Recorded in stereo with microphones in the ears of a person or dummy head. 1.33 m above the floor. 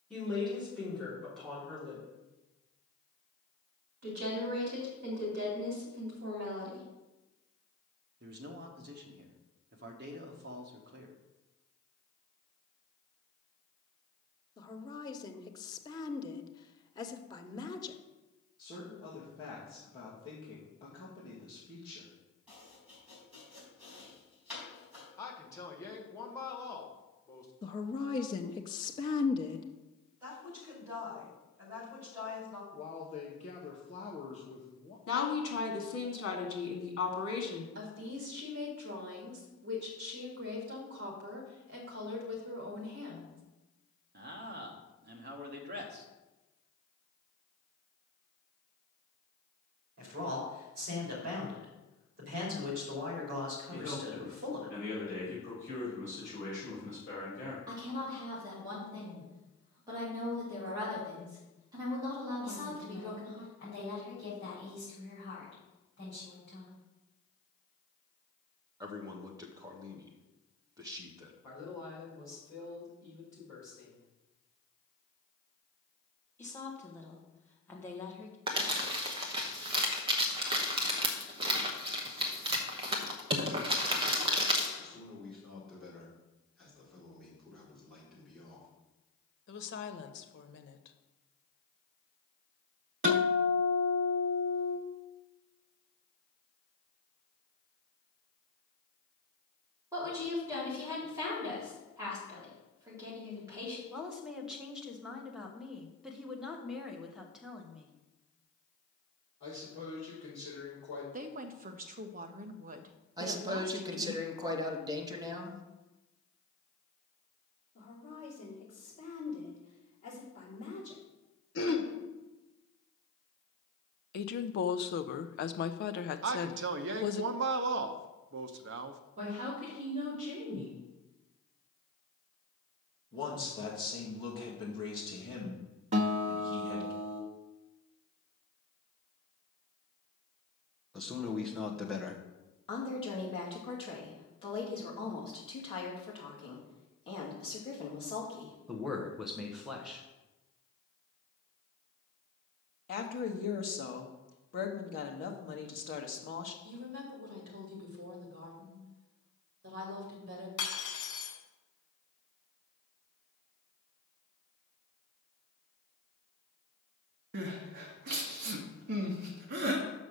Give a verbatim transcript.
He laid his finger upon her lip. Degenerated into deadness and formality. There is no opposition here, if our data of falls are clear. The horizon expanded as if by magic. Certain other facts about thinking accompany this feature. I can tell a yank one mile off. Most the horizon expanded. That which can die, and that which dieth not. While they gather flowers with one. Now we try the same strategy in the operation. Of these she made drawings, which she engraved on copper and colored with her own hands. Ah, and how were they dressed? After all, sand abounded. The pans in which the wire gauze cover stood were full of it. And the other day he procured him a situation with Miss Berengarin. I cannot have that one thing, but I know that there are other things, and I will not allow myself to be broken hearted. And they let her give that ease to her heart. Then she went on. Everyone looked at Carlini, the sheet that... Our little island was filled even to bursting. She sobbed a little, and they let her... There was silence for a minute. What would you have done if you hadn't found us? Asked Billy, forgetting his impatience. Wallace may have changed his mind about me, but he would not marry without telling me. I suppose you consider him quite... They went first for water and wood. I suppose you consider him quite out of danger now? The horizon expanded as if by magic. Adrian Bolsover, as my father had said, I can tell you, was one mile off, boasted Alf. Why, how could he know Jamie? Once that same look had been raised to him, and he had... The sooner we start, the better. On their journey back to Portray, the ladies were almost too tired for talking. And Sir Griffin was sulky. The Word was made flesh. After a year or so, Bergman got enough money to start a small sh- You remember what I told you before in the garden? That I loved him better?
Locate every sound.
0.1 s a woman speaking: 5° left (ahead or behind), 3.5 m
4.0 s a woman speaking: 55° right (ahead or behind), 3 m
8.2 s a man speaking: 50° right (ahead or behind), 1.3 m
14.6 s a woman speaking: 20° left (ahead or behind), 1.0 m
18.6 s a man speaking: 25° left (ahead or behind), 2 m
22.5 s chopping: 5° right (ahead or behind), 4.5 m
25.2 s a man speaking: 20° left (ahead or behind), 1.3 m
27.6 s a woman speaking: 25° left (ahead or behind), 0.6 m
30.2 s a woman speaking: 10° right (ahead or behind), 4.5 m
32.7 s a man speaking: 35° left (ahead or behind), 1.1 m
35.1 s a woman speaking: 70° left (ahead or behind), 2 m
37.8 s a woman speaking: 55° right (ahead or behind), 1.9 m
44.1 s a man speaking: 50° right (ahead or behind), 1.0 m
50.0 s a man speaking: 45° right (ahead or behind), 3 m
53.7 s a man speaking: 45° left (ahead or behind), 4.5 m
57.7 s a woman speaking: 15° right (ahead or behind), 3 m
62.4 s a woman speaking: 50° left (ahead or behind), 4.5 m
68.8 s a man speaking: 15° right (ahead or behind), 1.0 m
71.4 s a man speaking: 20° left (ahead or behind), 4.5 m
76.4 s a woman speaking: 15° left (ahead or behind), 1.8 m
78.5 s crumpling: 25° right (ahead or behind), 0.9 m
84.8 s a man speaking: centre (ahead or behind), 4 m
89.5 s a woman speaking: 65° left (ahead or behind), 1.0 m
93.0 s a guitar: 45° right (ahead or behind), 1.9 m
99.9 s a woman speaking: 10° right (ahead or behind), 3.5 m
103.9 s a woman speaking: centre (ahead or behind), 1.2 m
109.4 s a man speaking: 35° left (ahead or behind), 4.5 m
111.1 s a woman speaking: 40° right (ahead or behind), 0.7 m
113.2 s a man speaking: 25° right (ahead or behind), 1.0 m
117.8 s a woman speaking: 40° left (ahead or behind), 3 m
121.5 s throat clearing: 70° left (ahead or behind), 1.3 m
124.1 s a woman speaking: 55° left (ahead or behind), 0.5 m
126.2 s a man speaking: 65° right (ahead or behind), 0.7 m
129.2 s a woman speaking: 35° right (ahead or behind), 2.5 m
133.1 s a man speaking: 25° left (ahead or behind), 2.0 m
135.9 s a guitar: 35° right (ahead or behind), 1.3 m
140.9 s a man speaking: 5° left (ahead or behind), 1.3 m
142.7 s a woman speaking: 30° left (ahead or behind), 2.5 m
148.7 s a man speaking: centre (ahead or behind), 1.0 m
152.9 s a woman speaking: 55° left (ahead or behind), 1.2 m
156.6 s a woman speaking: 50° right (ahead or behind), 2.5 m
160.6 s cutlery clinking: 70° left (ahead or behind), 1.8 m
167.3 s crying: 50° right (ahead or behind), 1.0 m